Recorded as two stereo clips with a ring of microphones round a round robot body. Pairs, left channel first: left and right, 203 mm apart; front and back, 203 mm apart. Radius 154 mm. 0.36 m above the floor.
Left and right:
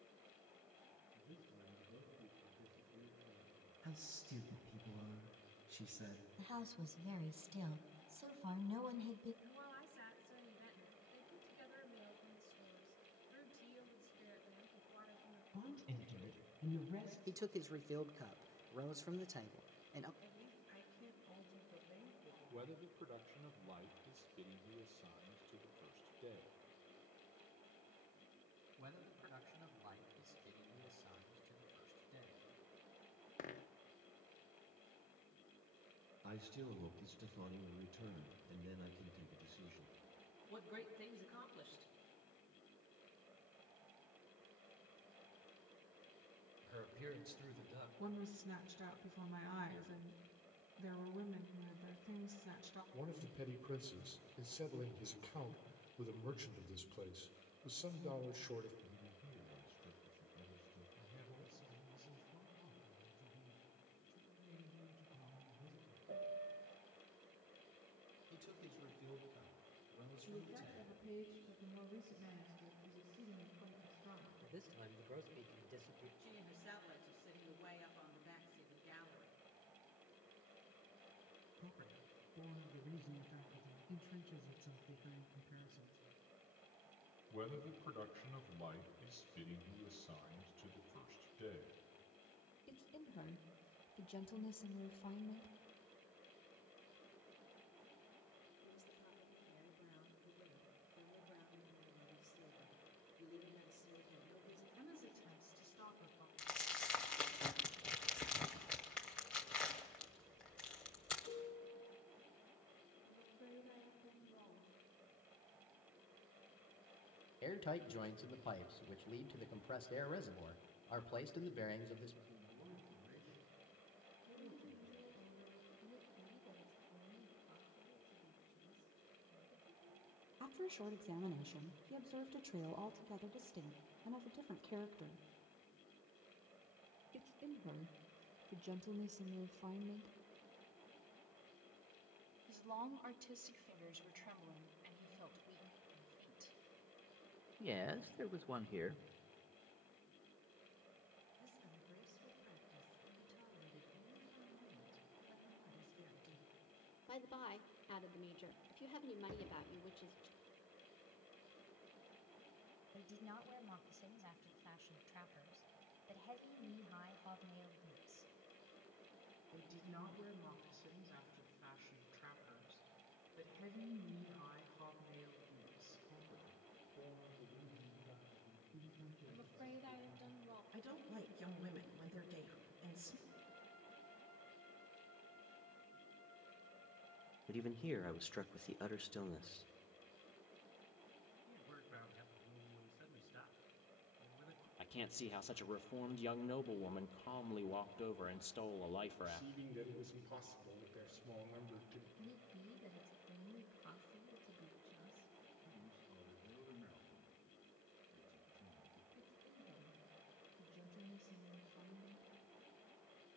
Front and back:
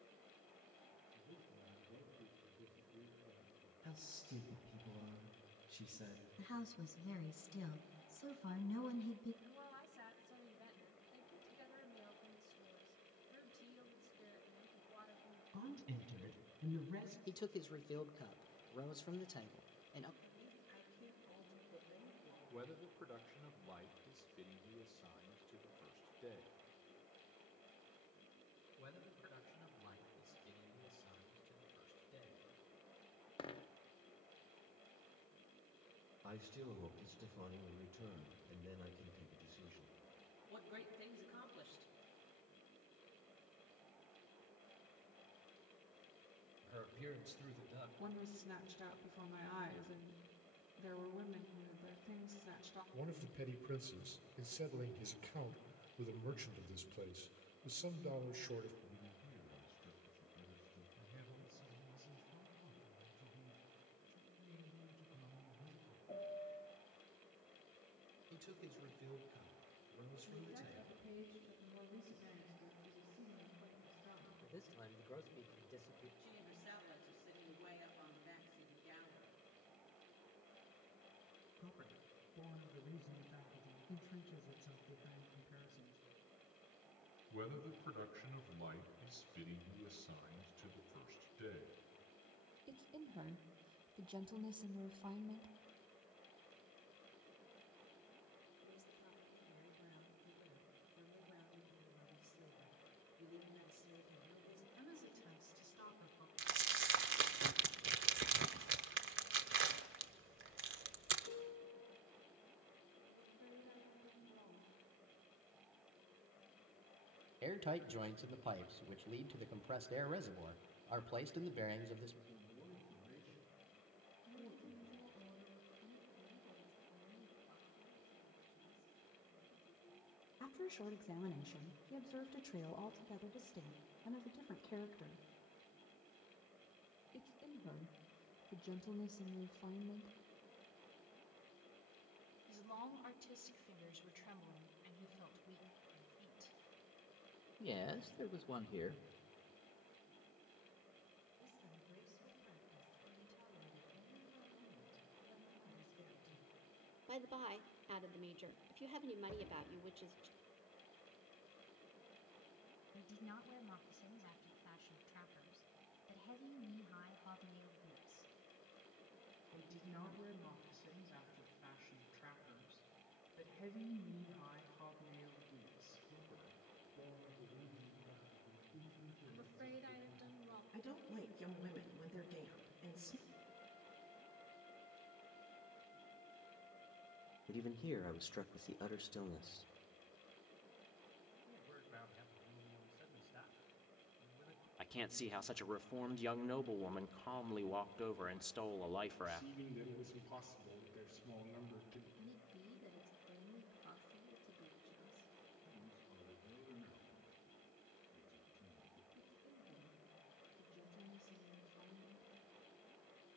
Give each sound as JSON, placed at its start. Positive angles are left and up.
{"t": 1.1, "sound": "a man speaking", "azimuth_deg": -105, "distance_m": 6.5}
{"t": 3.8, "sound": "a man speaking", "azimuth_deg": -110, "distance_m": 2.5}
{"t": 6.4, "sound": "a woman speaking", "azimuth_deg": -30, "distance_m": 2.0}
{"t": 9.4, "sound": "a woman speaking", "azimuth_deg": -105, "distance_m": 3.0}
{"t": 15.5, "sound": "a woman speaking", "azimuth_deg": -160, "distance_m": 2.5}
{"t": 17.3, "sound": "a man speaking", "azimuth_deg": -35, "distance_m": 0.8}
{"t": 20.2, "sound": "a woman speaking", "azimuth_deg": -115, "distance_m": 7.5}
{"t": 22.5, "sound": "a man speaking", "azimuth_deg": -95, "distance_m": 1.1}
{"t": 28.8, "sound": "a man speaking", "azimuth_deg": -55, "distance_m": 3.0}
{"t": 33.4, "sound": "a dropped coin", "azimuth_deg": 55, "distance_m": 0.6}
{"t": 36.2, "sound": "a man speaking", "azimuth_deg": -105, "distance_m": 1.7}
{"t": 40.5, "sound": "a woman speaking", "azimuth_deg": -115, "distance_m": 5.0}
{"t": 46.6, "sound": "a man speaking", "azimuth_deg": -125, "distance_m": 2.0}
{"t": 48.0, "sound": "a woman speaking", "azimuth_deg": -120, "distance_m": 2.5}
{"t": 52.9, "sound": "a man speaking", "azimuth_deg": -155, "distance_m": 2.0}
{"t": 58.8, "sound": "a man speaking", "azimuth_deg": -50, "distance_m": 3.5}
{"t": 61.0, "sound": "a man speaking", "azimuth_deg": -140, "distance_m": 5.5}
{"t": 66.1, "sound": "a piano", "azimuth_deg": -70, "distance_m": 1.3}
{"t": 68.3, "sound": "a man speaking", "azimuth_deg": -140, "distance_m": 2.5}
{"t": 70.3, "sound": "a woman speaking", "azimuth_deg": -120, "distance_m": 4.0}
{"t": 74.4, "sound": "a man speaking", "azimuth_deg": -70, "distance_m": 1.7}
{"t": 76.2, "sound": "a woman speaking", "azimuth_deg": -120, "distance_m": 4.5}
{"t": 81.6, "sound": "a man speaking", "azimuth_deg": -50, "distance_m": 5.0}
{"t": 87.3, "sound": "a man speaking", "azimuth_deg": -155, "distance_m": 3.0}
{"t": 92.7, "sound": "a woman speaking", "azimuth_deg": 130, "distance_m": 1.3}
{"t": 98.6, "sound": "a woman speaking", "azimuth_deg": -130, "distance_m": 4.5}
{"t": 104.8, "sound": "a woman speaking", "azimuth_deg": -140, "distance_m": 3.5}
{"t": 106.4, "sound": "crumpling", "azimuth_deg": 175, "distance_m": 0.9}
{"t": 111.2, "sound": "a piano", "azimuth_deg": -155, "distance_m": 4.0}
{"t": 113.0, "sound": "a woman speaking", "azimuth_deg": -135, "distance_m": 4.0}
{"t": 117.4, "sound": "a man speaking", "azimuth_deg": 140, "distance_m": 1.2}
{"t": 122.3, "sound": "a man speaking", "azimuth_deg": -90, "distance_m": 7.5}
{"t": 124.2, "sound": "a woman speaking", "azimuth_deg": -60, "distance_m": 7.0}
{"t": 125.8, "sound": "a woman speaking", "azimuth_deg": -100, "distance_m": 10.0}
{"t": 130.4, "sound": "a woman speaking", "azimuth_deg": -50, "distance_m": 1.1}
{"t": 137.1, "sound": "a woman speaking", "azimuth_deg": -60, "distance_m": 1.0}
{"t": 142.5, "sound": "a woman speaking", "azimuth_deg": -50, "distance_m": 1.8}
{"t": 147.6, "sound": "a man speaking", "azimuth_deg": -20, "distance_m": 0.9}
{"t": 151.4, "sound": "a woman speaking", "azimuth_deg": -70, "distance_m": 6.0}
{"t": 157.1, "sound": "a woman speaking", "azimuth_deg": 140, "distance_m": 1.0}
{"t": 159.3, "sound": "a thud", "azimuth_deg": -70, "distance_m": 8.0}
{"t": 162.9, "sound": "a woman speaking", "azimuth_deg": -35, "distance_m": 2.0}
{"t": 169.5, "sound": "a woman speaking", "azimuth_deg": -80, "distance_m": 4.5}
{"t": 176.1, "sound": "a man speaking", "azimuth_deg": -115, "distance_m": 8.0}
{"t": 179.3, "sound": "a woman speaking", "azimuth_deg": -155, "distance_m": 1.7}
{"t": 180.7, "sound": "a woman speaking", "azimuth_deg": -85, "distance_m": 5.5}
{"t": 183.3, "sound": "a flute", "azimuth_deg": -120, "distance_m": 6.0}
{"t": 187.5, "sound": "a man speaking", "azimuth_deg": 15, "distance_m": 0.8}
{"t": 191.5, "sound": "a man speaking", "azimuth_deg": -100, "distance_m": 2.5}
{"t": 194.8, "sound": "a man speaking", "azimuth_deg": 85, "distance_m": 0.9}
{"t": 199.2, "sound": "a man speaking", "azimuth_deg": -80, "distance_m": 6.5}
{"t": 202.2, "sound": "a woman speaking", "azimuth_deg": -115, "distance_m": 4.0}
{"t": 205.6, "sound": "a man speaking", "azimuth_deg": -95, "distance_m": 6.5}
{"t": 209.2, "sound": "a woman speaking", "azimuth_deg": -115, "distance_m": 8.0}